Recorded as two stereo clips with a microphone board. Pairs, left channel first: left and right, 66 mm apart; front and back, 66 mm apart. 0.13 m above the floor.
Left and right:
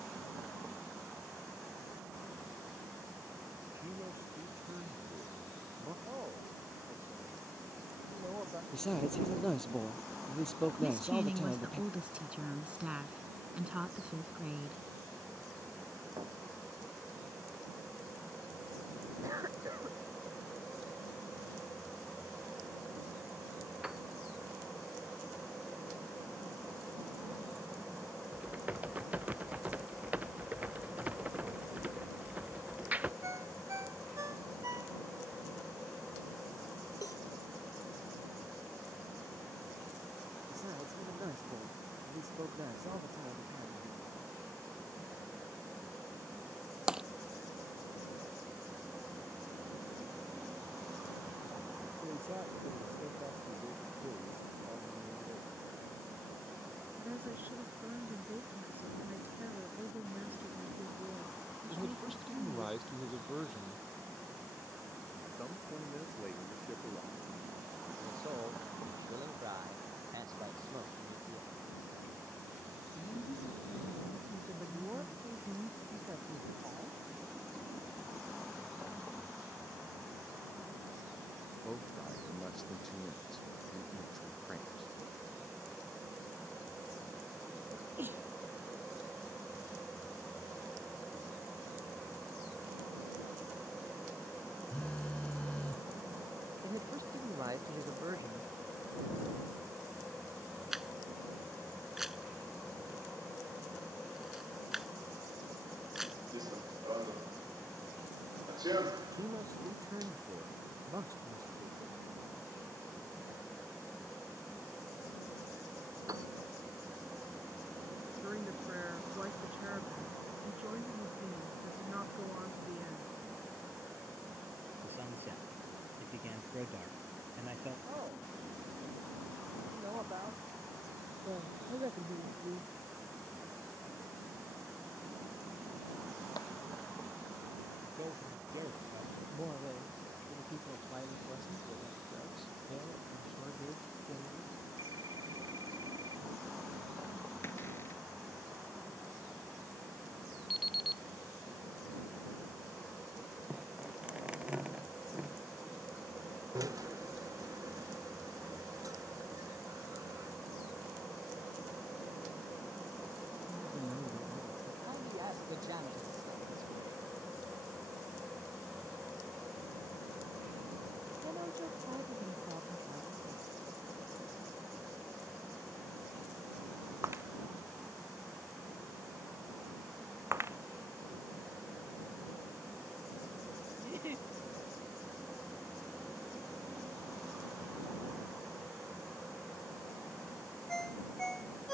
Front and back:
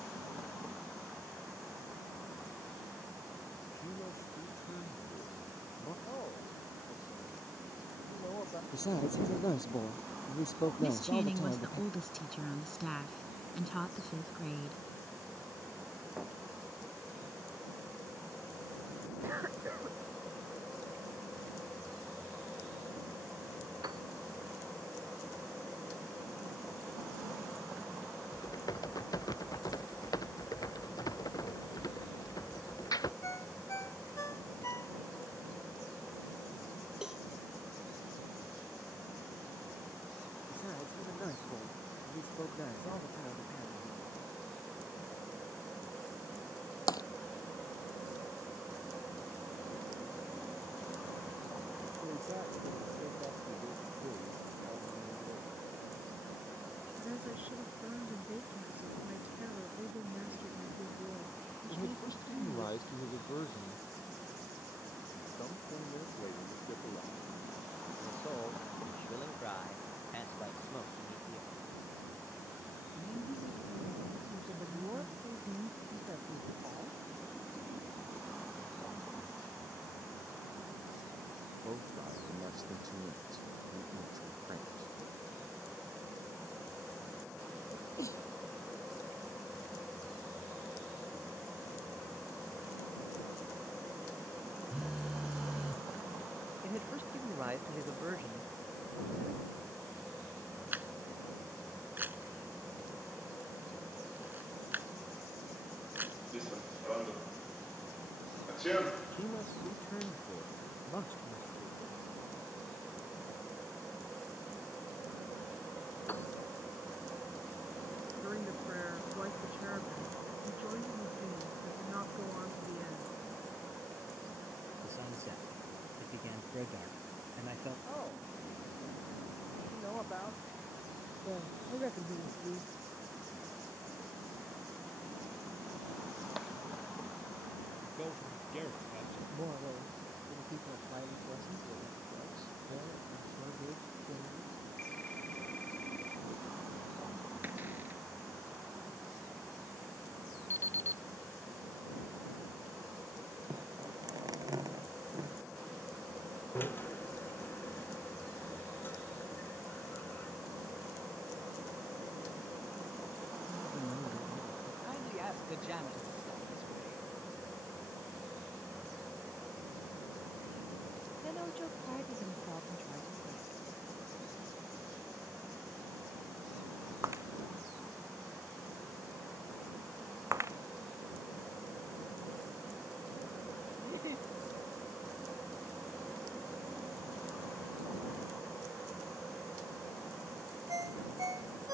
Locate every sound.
3.7 s a man speaking: 40° right
6.0 s a man speaking: 30° right
8.7 s a man speaking: 10° left
10.8 s a woman speaking: 75° right
16.1 s a door slam: 100° right
19.2 s a cough: 125° right
23.8 s a piano: 170° right
28.3 s typing on a keyboard: 20° right
33.2 s a ringtone: 45° right
37.0 s a cowbell: 100° left
40.5 s a man speaking: 60° right
46.9 s tapping: 10° right
52.0 s a man speaking: 140° right
57.0 s a woman speaking: 130° right
61.7 s a man speaking: straight ahead
65.4 s a man speaking: straight ahead
68.0 s a man speaking: 65° right
73.0 s a woman speaking: 80° left
74.5 s a woman speaking: 145° right
81.6 s a man speaking: 175° left
87.7 s a sneeze: 35° right
94.7 s a phone buzzing: 120° left
96.6 s a man speaking: 120° right
100.7 s a camera shutter: 170° right
106.3 s running footsteps: 100° right; by 110.1 s 80° right
109.1 s a man speaking: 60° right
116.1 s a piano: 60° right
118.2 s a woman speaking: 135° right
124.8 s a man speaking: 140° right
127.9 s a man speaking: 80° right
131.2 s a woman speaking: 95° right
136.4 s tapping: 95° left
137.8 s a man speaking: 90° right
139.3 s a man speaking: straight behind
144.8 s a phone ringing: 70° right
147.4 s a cupboard door: 130° left
150.5 s an alarm clock: 5° right
153.5 s dripping: 160° right
156.6 s a drill: 60° right
163.5 s a man speaking: 160° right
164.8 s a man speaking: 105° right
171.2 s a woman speaking: 80° right
177.0 s breaking glass: 135° right
183.8 s a giggle: 145° right
190.7 s a ringtone: 170° left